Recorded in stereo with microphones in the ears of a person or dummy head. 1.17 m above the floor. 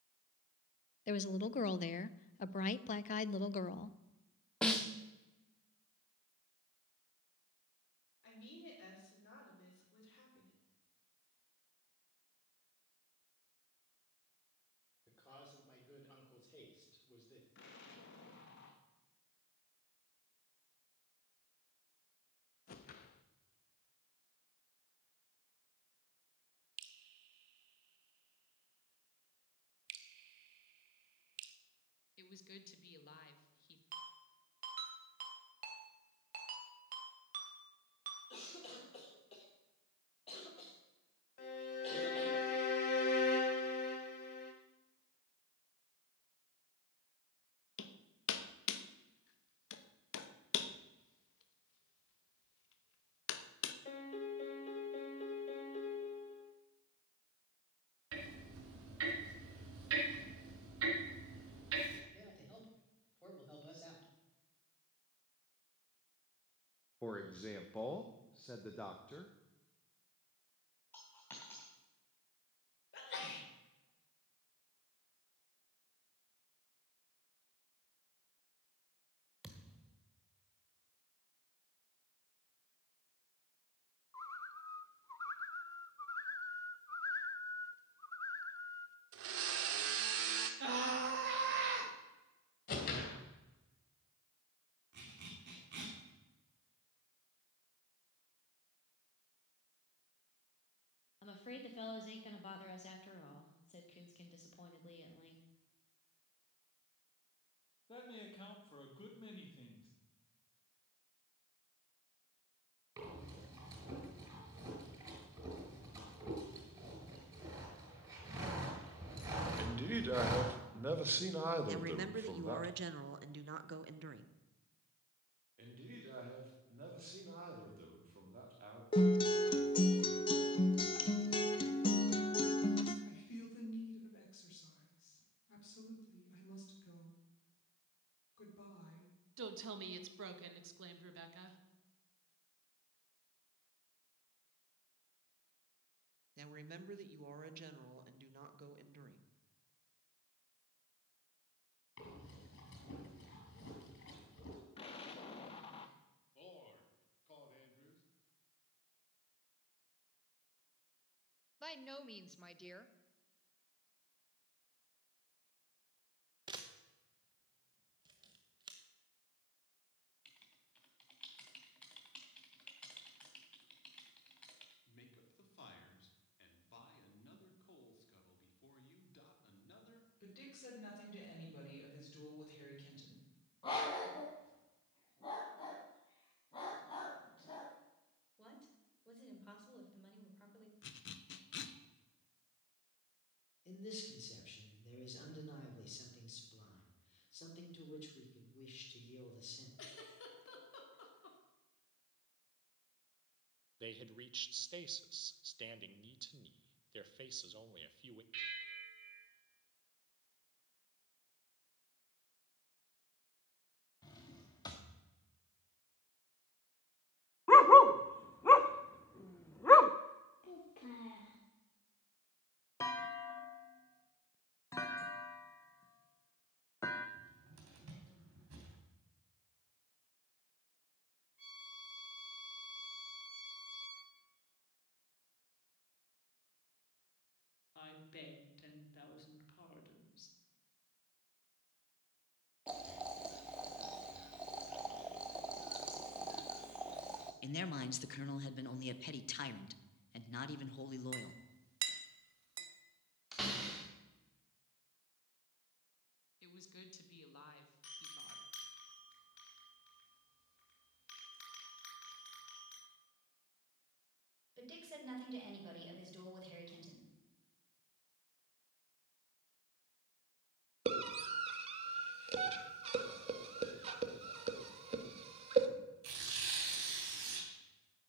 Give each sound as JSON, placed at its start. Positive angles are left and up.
{"t": 1.1, "sound": "a woman speaking", "side_deg": 40, "distance_m": 0.6}
{"t": 4.6, "sound": "a snare drum", "side_deg": 5, "distance_m": 1.2}
{"t": 8.2, "sound": "a woman speaking", "side_deg": 65, "distance_m": 4.5}
{"t": 15.1, "sound": "a man speaking", "side_deg": 10, "distance_m": 3.0}
{"t": 17.6, "sound": "an explosion", "side_deg": 60, "distance_m": 1.8}
{"t": 22.7, "sound": "a whoosh", "side_deg": 45, "distance_m": 0.8}
{"t": 26.8, "sound": "dripping", "side_deg": -35, "distance_m": 0.6}
{"t": 32.2, "sound": "a woman speaking", "side_deg": 50, "distance_m": 1.8}
{"t": 33.9, "sound": "a ringtone", "side_deg": -45, "distance_m": 3.0}
{"t": 38.3, "sound": "a cough", "side_deg": 30, "distance_m": 3.5}
{"t": 41.4, "sound": "a violin", "side_deg": 45, "distance_m": 2.0}
{"t": 47.8, "sound": "hammering", "side_deg": 75, "distance_m": 1.0}
{"t": 53.9, "sound": "a piano", "side_deg": 35, "distance_m": 1.5}
{"t": 58.1, "sound": "ticking", "side_deg": -75, "distance_m": 3.5}
{"t": 62.1, "sound": "a man speaking", "side_deg": 10, "distance_m": 5.0}
{"t": 67.0, "sound": "a man speaking", "side_deg": 10, "distance_m": 1.0}
{"t": 70.9, "sound": "a dropped coin", "side_deg": 10, "distance_m": 2.5}
{"t": 72.9, "sound": "a sneeze", "side_deg": 65, "distance_m": 3.5}
{"t": 79.4, "sound": "a thud", "side_deg": 0, "distance_m": 1.8}
{"t": 84.1, "sound": "a bird", "side_deg": 20, "distance_m": 0.8}
{"t": 89.1, "sound": "a blender", "side_deg": -70, "distance_m": 1.5}
{"t": 90.6, "sound": "a scream", "side_deg": -60, "distance_m": 2.5}
{"t": 92.7, "sound": "a whoosh", "side_deg": 55, "distance_m": 3.0}
{"t": 94.9, "sound": "a zipper", "side_deg": -50, "distance_m": 3.0}
{"t": 101.2, "sound": "a woman speaking", "side_deg": 35, "distance_m": 2.0}
{"t": 107.9, "sound": "a man speaking", "side_deg": 25, "distance_m": 2.5}
{"t": 113.0, "sound": "breathing", "side_deg": -20, "distance_m": 6.5}
{"t": 119.6, "sound": "a man speaking", "side_deg": -10, "distance_m": 1.7}
{"t": 121.7, "sound": "a woman speaking", "side_deg": -55, "distance_m": 1.0}
{"t": 125.6, "sound": "a man speaking", "side_deg": -45, "distance_m": 3.5}
{"t": 128.9, "sound": "a guitar", "side_deg": 25, "distance_m": 0.8}
{"t": 133.1, "sound": "a woman speaking", "side_deg": 65, "distance_m": 3.5}
{"t": 139.4, "sound": "a woman speaking", "side_deg": -70, "distance_m": 1.8}
{"t": 146.4, "sound": "a woman speaking", "side_deg": -50, "distance_m": 1.3}
{"t": 152.0, "sound": "breathing", "side_deg": 70, "distance_m": 6.5}
{"t": 154.8, "sound": "an explosion", "side_deg": 30, "distance_m": 1.0}
{"t": 156.3, "sound": "a man speaking", "side_deg": 35, "distance_m": 3.0}
{"t": 161.6, "sound": "a woman speaking", "side_deg": 5, "distance_m": 1.2}
{"t": 166.5, "sound": "a camera shutter", "side_deg": -20, "distance_m": 1.0}
{"t": 170.2, "sound": "writing", "side_deg": 5, "distance_m": 2.5}
{"t": 174.9, "sound": "a man speaking", "side_deg": 60, "distance_m": 3.0}
{"t": 180.2, "sound": "a woman speaking", "side_deg": 50, "distance_m": 4.5}
{"t": 183.6, "sound": "a dog barking", "side_deg": 25, "distance_m": 3.0}
{"t": 188.4, "sound": "a woman speaking", "side_deg": 5, "distance_m": 3.5}
{"t": 190.8, "sound": "a zipper", "side_deg": 55, "distance_m": 1.0}
{"t": 193.7, "sound": "a man speaking", "side_deg": 40, "distance_m": 3.0}
{"t": 199.8, "sound": "a giggle", "side_deg": 70, "distance_m": 2.5}
{"t": 203.8, "sound": "a man speaking", "side_deg": -25, "distance_m": 0.9}
{"t": 208.3, "sound": "a bell", "side_deg": -80, "distance_m": 2.0}
{"t": 214.0, "sound": "a drawer", "side_deg": 20, "distance_m": 1.4}
{"t": 217.5, "sound": "a dog barking", "side_deg": 15, "distance_m": 0.6}
{"t": 220.4, "sound": "a child speaking", "side_deg": 45, "distance_m": 2.0}
{"t": 222.8, "sound": "a clunk", "side_deg": 15, "distance_m": 1.1}
{"t": 227.2, "sound": "a cupboard door", "side_deg": -70, "distance_m": 3.0}
{"t": 231.4, "sound": "a violin", "side_deg": -10, "distance_m": 5.5}
{"t": 237.8, "sound": "a woman speaking", "side_deg": 55, "distance_m": 3.0}
{"t": 242.7, "sound": "boiling", "side_deg": -5, "distance_m": 1.4}
{"t": 247.4, "sound": "a man speaking", "side_deg": 50, "distance_m": 1.0}
{"t": 251.1, "sound": "a clink", "side_deg": -75, "distance_m": 1.3}
{"t": 253.3, "sound": "a door slam", "side_deg": 0, "distance_m": 2.5}
{"t": 256.4, "sound": "a woman speaking", "side_deg": 85, "distance_m": 1.8}
{"t": 257.8, "sound": "a doorbell", "side_deg": 70, "distance_m": 6.0}
{"t": 264.6, "sound": "a woman speaking", "side_deg": -20, "distance_m": 5.0}
{"t": 270.9, "sound": "a scream", "side_deg": -35, "distance_m": 2.0}
{"t": 276.0, "sound": "tearing paper", "side_deg": -75, "distance_m": 3.0}